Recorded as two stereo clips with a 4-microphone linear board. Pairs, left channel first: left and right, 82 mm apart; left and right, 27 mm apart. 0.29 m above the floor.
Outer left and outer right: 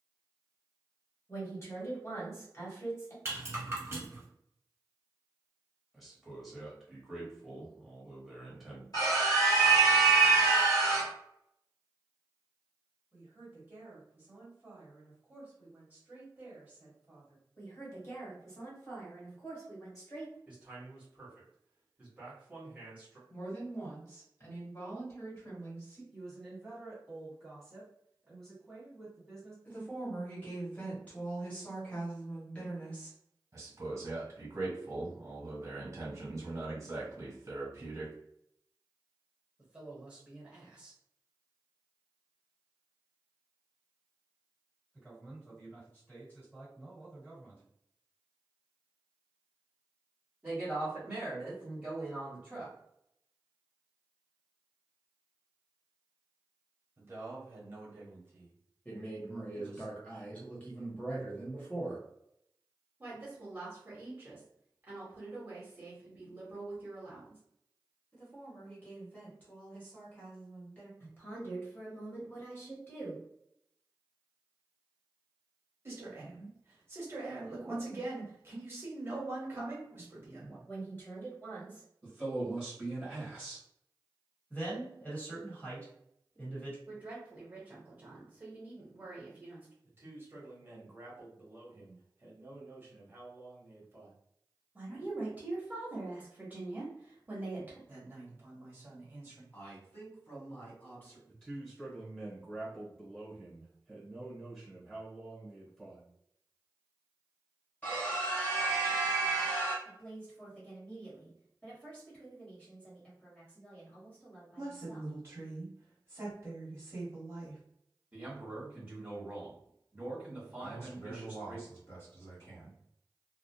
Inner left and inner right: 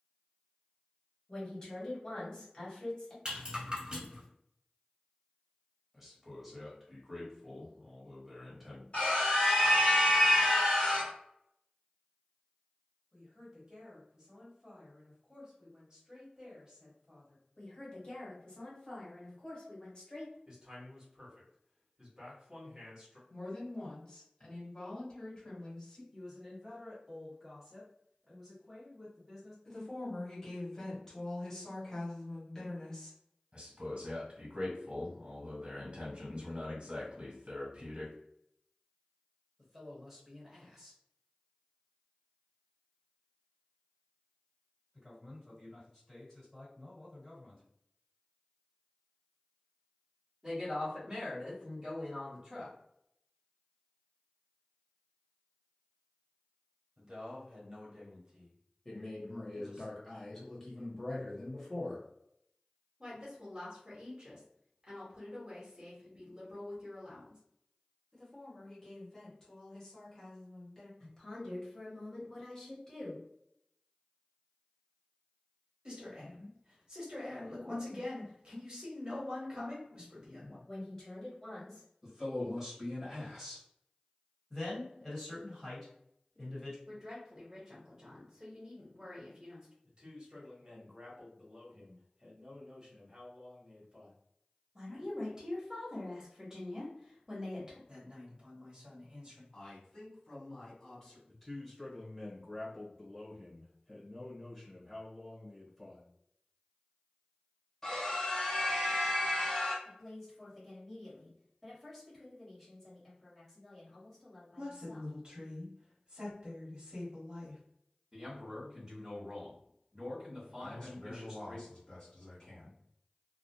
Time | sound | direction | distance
1.3 | a woman speaking | 35° left (ahead or behind) | 1.1 m
3.2 | a rattle | 30° right (ahead or behind) | 1.3 m
5.9 | a man speaking | centre (ahead or behind) | 1.0 m
8.9 | a scream | 50° left (ahead or behind) | 1.9 m
13.1 | a woman speaking | 20° right (ahead or behind) | 1.4 m
17.6 | a woman speaking | 45° left (ahead or behind) | 1.4 m
20.5 | a man speaking | 15° right (ahead or behind) | 0.9 m
23.3 | a woman speaking | 45° left (ahead or behind) | 1.8 m
26.1 | a woman speaking | centre (ahead or behind) | 1.4 m
29.6 | a woman speaking | 20° left (ahead or behind) | 0.9 m
33.5 | a man speaking | 40° right (ahead or behind) | 1.6 m
39.6 | a man speaking | 10° right (ahead or behind) | 0.9 m
44.9 | a man speaking | 20° left (ahead or behind) | 1.7 m
50.4 | a woman speaking | 10° right (ahead or behind) | 1.5 m
57.0 | a man speaking | 30° right (ahead or behind) | 1.1 m
58.9 | a man speaking | 20° left (ahead or behind) | 0.9 m
63.0 | a woman speaking | 25° right (ahead or behind) | 1.0 m
68.1 | a woman speaking | 20° left (ahead or behind) | 1.0 m
71.0 | a woman speaking | 30° left (ahead or behind) | 1.1 m
75.8 | a man speaking | 30° right (ahead or behind) | 1.3 m
80.7 | a woman speaking | 25° left (ahead or behind) | 1.2 m
82.0 | a man speaking | 15° right (ahead or behind) | 1.2 m
84.5 | a man speaking | 15° left (ahead or behind) | 1.6 m
86.9 | a woman speaking | 15° right (ahead or behind) | 0.9 m
89.8 | a man speaking | 30° right (ahead or behind) | 1.0 m
94.8 | a woman speaking | 20° right (ahead or behind) | 0.9 m
97.9 | a man speaking | 25° right (ahead or behind) | 1.1 m
99.5 | a man speaking | 25° left (ahead or behind) | 1.7 m
101.3 | a man speaking | 10° left (ahead or behind) | 0.9 m
107.8 | a scream | 20° left (ahead or behind) | 1.0 m
109.8 | a woman speaking | 15° left (ahead or behind) | 1.3 m
114.6 | a woman speaking | 30° right (ahead or behind) | 1.2 m
118.1 | a man speaking | 20° right (ahead or behind) | 1.2 m
120.6 | a man speaking | 35° left (ahead or behind) | 1.3 m